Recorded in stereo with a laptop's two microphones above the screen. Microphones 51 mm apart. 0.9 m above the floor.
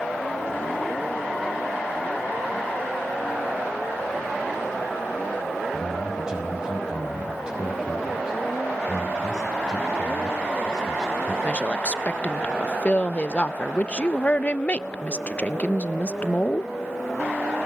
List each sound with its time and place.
5.7 s a man speaking: 15° right (ahead or behind), 5 m
11.4 s a woman speaking: 30° left (ahead or behind), 0.5 m